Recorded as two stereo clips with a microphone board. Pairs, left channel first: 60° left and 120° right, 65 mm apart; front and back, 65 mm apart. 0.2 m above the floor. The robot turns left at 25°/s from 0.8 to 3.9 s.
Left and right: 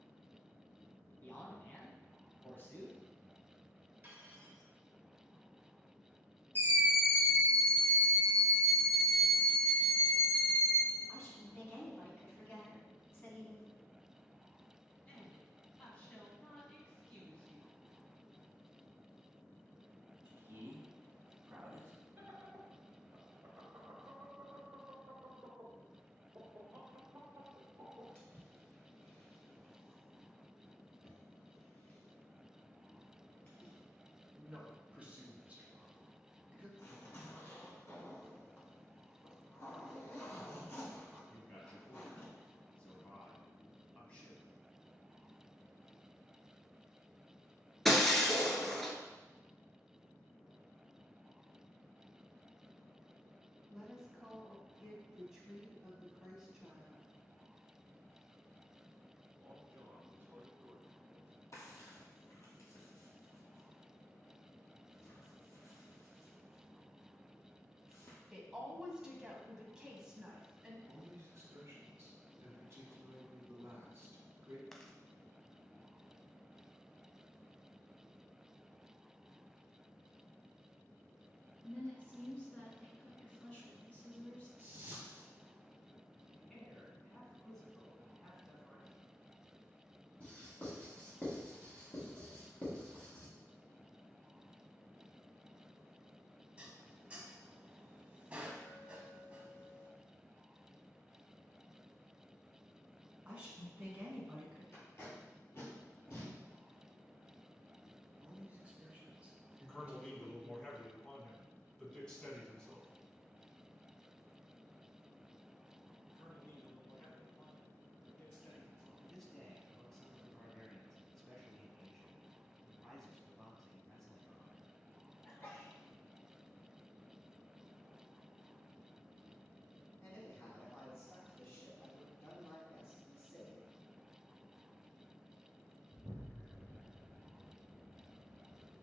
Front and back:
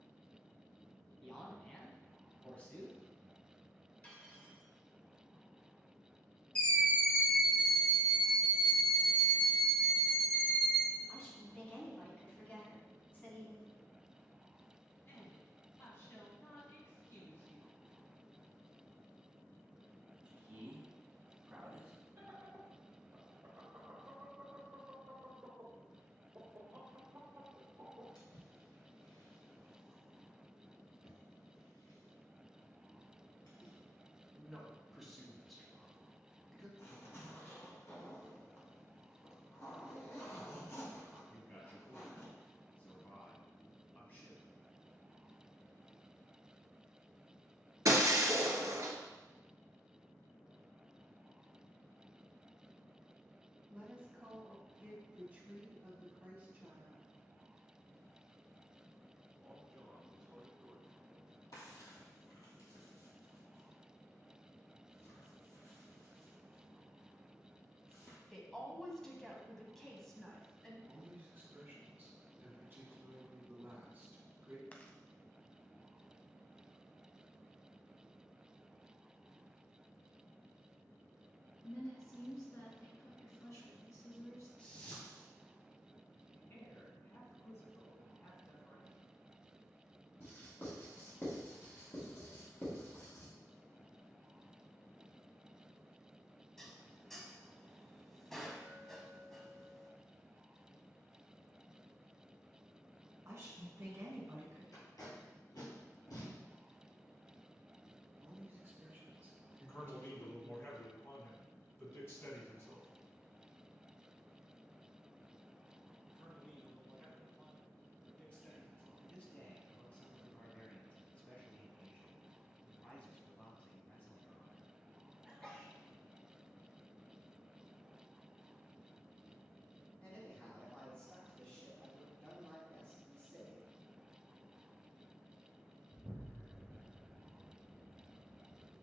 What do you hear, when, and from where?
1.2 s a man speaking: 80° left, 1.1 m; by 3.0 s 35° left, 1.1 m
4.0 s cutlery clinking: 60° right, 1.5 m
6.5 s a scream: 55° left, 1.3 m
11.1 s a woman speaking: 40° left, 1.6 m
15.1 s a woman speaking: 5° left, 1.3 m
20.2 s a man speaking: 130° right, 1.2 m
22.2 s laughter: 155° right, 1.7 m
28.1 s a splash: 5° right, 1.6 m
34.4 s a man speaking: 90° right, 1.5 m
36.8 s a zipper: 25° left, 1.5 m
41.3 s a man speaking: 15° left, 1.0 m
47.9 s breaking glass: 145° left, 0.7 m
53.7 s a woman speaking: 170° left, 1.1 m
59.4 s a man speaking: 105° right, 1.3 m
61.5 s a drawer: 20° left, 1.5 m
68.3 s a woman speaking: 70° right, 1.0 m
70.9 s a man speaking: 135° right, 1.4 m
74.7 s chewing: 15° right, 0.5 m
81.6 s a woman speaking: straight ahead, 2.0 m
84.6 s a whoosh: 70° right, 1.4 m
86.3 s a man speaking: 25° right, 1.8 m
90.2 s writing: straight ahead, 2.0 m
96.6 s dishes clattering: 80° right, 0.7 m
103.2 s a woman speaking: 175° left, 1.6 m
104.7 s tape being pulled: 10° left, 2 m
108.2 s a man speaking: 165° right, 1.1 m
109.7 s a man speaking: 15° right, 1.4 m
116.1 s a man speaking: 50° left, 1.3 m
119.0 s a man speaking: 20° right, 1.1 m
125.2 s a sneeze: 75° left, 1.2 m
130.0 s a man speaking: 55° left, 1.5 m
135.9 s an explosion: 125° right, 1.3 m